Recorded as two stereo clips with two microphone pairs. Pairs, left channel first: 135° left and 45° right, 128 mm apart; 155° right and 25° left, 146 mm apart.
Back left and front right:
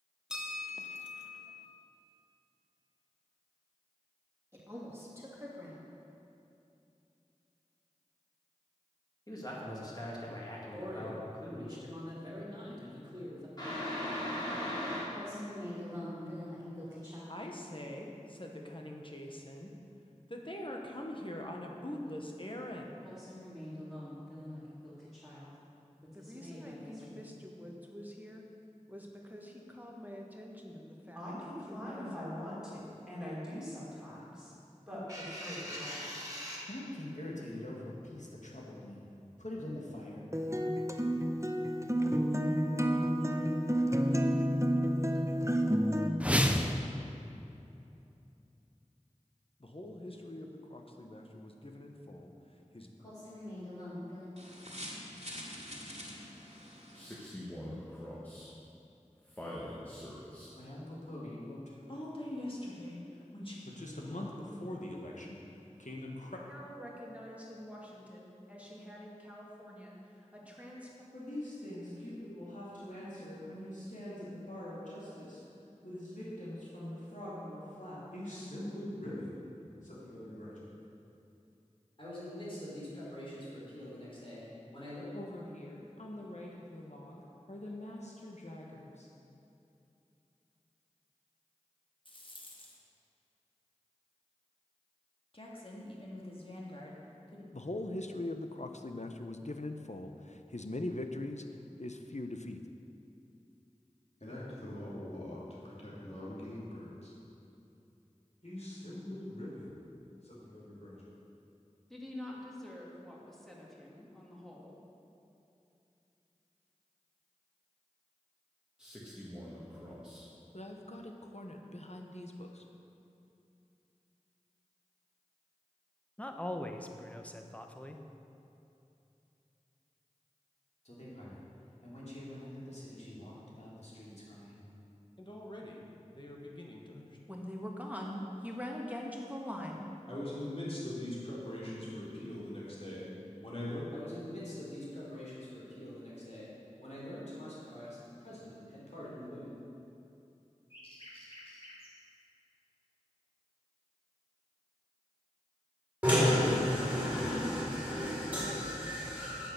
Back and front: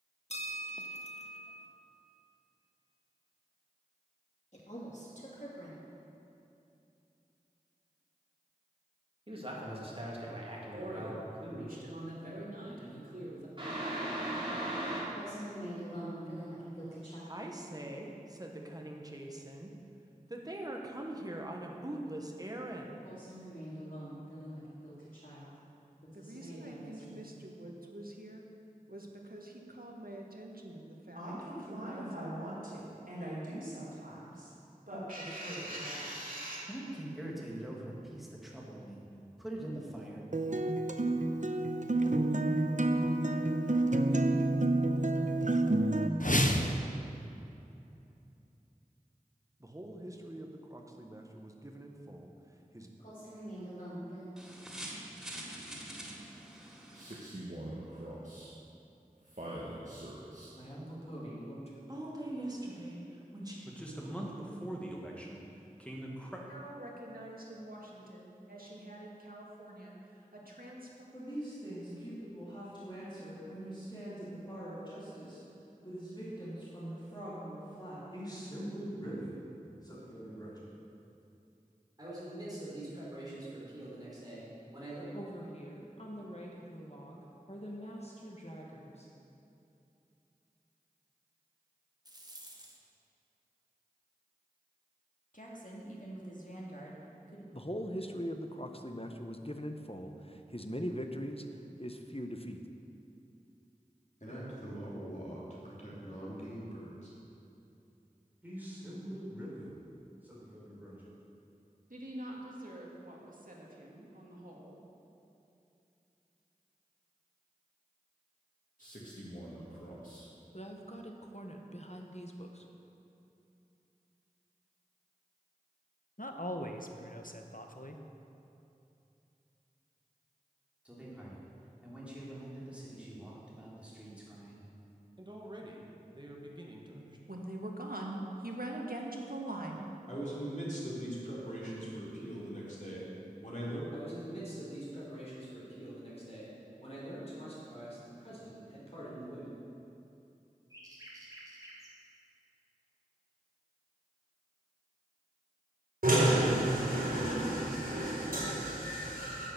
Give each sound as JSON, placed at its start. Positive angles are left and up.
{"t": 0.3, "sound": "a bell", "azimuth_deg": -125, "distance_m": 0.8}
{"t": 4.5, "sound": "a woman speaking", "azimuth_deg": -115, "distance_m": 2.5}
{"t": 9.3, "sound": "a man speaking", "azimuth_deg": 75, "distance_m": 2.5}
{"t": 10.7, "sound": "a man speaking", "azimuth_deg": 15, "distance_m": 2.5}
{"t": 13.6, "sound": "boiling", "azimuth_deg": 80, "distance_m": 3.0}
{"t": 15.1, "sound": "a woman speaking", "azimuth_deg": -105, "distance_m": 3.0}
{"t": 17.3, "sound": "a woman speaking", "azimuth_deg": 90, "distance_m": 1.2}
{"t": 23.0, "sound": "a woman speaking", "azimuth_deg": -135, "distance_m": 2.5}
{"t": 26.1, "sound": "a woman speaking", "azimuth_deg": 30, "distance_m": 1.4}
{"t": 31.1, "sound": "a woman speaking", "azimuth_deg": 40, "distance_m": 4.0}
{"t": 35.1, "sound": "cutlery clinking", "azimuth_deg": 15, "distance_m": 2.0}
{"t": 36.7, "sound": "a man speaking", "azimuth_deg": 115, "distance_m": 1.9}
{"t": 40.3, "sound": "a guitar", "azimuth_deg": 15, "distance_m": 0.6}
{"t": 46.2, "sound": "a whoosh", "azimuth_deg": -125, "distance_m": 0.6}
{"t": 49.6, "sound": "a man speaking", "azimuth_deg": 90, "distance_m": 1.1}
{"t": 53.0, "sound": "a woman speaking", "azimuth_deg": 175, "distance_m": 4.0}
{"t": 54.4, "sound": "a bird", "azimuth_deg": -60, "distance_m": 1.8}
{"t": 56.9, "sound": "a man speaking", "azimuth_deg": 60, "distance_m": 1.4}
{"t": 60.6, "sound": "a man speaking", "azimuth_deg": 160, "distance_m": 2.5}
{"t": 61.9, "sound": "a woman speaking", "azimuth_deg": 90, "distance_m": 2.5}
{"t": 63.6, "sound": "a man speaking", "azimuth_deg": 125, "distance_m": 1.7}
{"t": 66.5, "sound": "a woman speaking", "azimuth_deg": 35, "distance_m": 2.0}
{"t": 71.1, "sound": "a woman speaking", "azimuth_deg": 150, "distance_m": 2.5}
{"t": 78.1, "sound": "a man speaking", "azimuth_deg": 145, "distance_m": 3.5}
{"t": 82.0, "sound": "a man speaking", "azimuth_deg": 90, "distance_m": 4.5}
{"t": 85.1, "sound": "a woman speaking", "azimuth_deg": 165, "distance_m": 1.0}
{"t": 92.0, "sound": "a rattle", "azimuth_deg": 85, "distance_m": 1.2}
{"t": 95.3, "sound": "a woman speaking", "azimuth_deg": 180, "distance_m": 2.0}
{"t": 97.5, "sound": "a man speaking", "azimuth_deg": 160, "distance_m": 0.7}
{"t": 104.2, "sound": "a man speaking", "azimuth_deg": 170, "distance_m": 3.0}
{"t": 108.4, "sound": "a man speaking", "azimuth_deg": 105, "distance_m": 4.0}
{"t": 111.9, "sound": "a woman speaking", "azimuth_deg": 50, "distance_m": 2.0}
{"t": 118.8, "sound": "a man speaking", "azimuth_deg": -130, "distance_m": 1.6}
{"t": 120.5, "sound": "a woman speaking", "azimuth_deg": 165, "distance_m": 1.0}
{"t": 126.2, "sound": "a man speaking", "azimuth_deg": -145, "distance_m": 0.7}
{"t": 130.8, "sound": "a man speaking", "azimuth_deg": 110, "distance_m": 3.0}
{"t": 135.2, "sound": "a man speaking", "azimuth_deg": 85, "distance_m": 1.5}
{"t": 137.3, "sound": "a woman speaking", "azimuth_deg": 35, "distance_m": 1.5}
{"t": 140.1, "sound": "a man speaking", "azimuth_deg": 175, "distance_m": 3.5}
{"t": 143.9, "sound": "a man speaking", "azimuth_deg": 160, "distance_m": 4.0}
{"t": 150.7, "sound": "a bird", "azimuth_deg": 90, "distance_m": 2.0}
{"t": 156.0, "sound": "a drill", "azimuth_deg": 35, "distance_m": 4.0}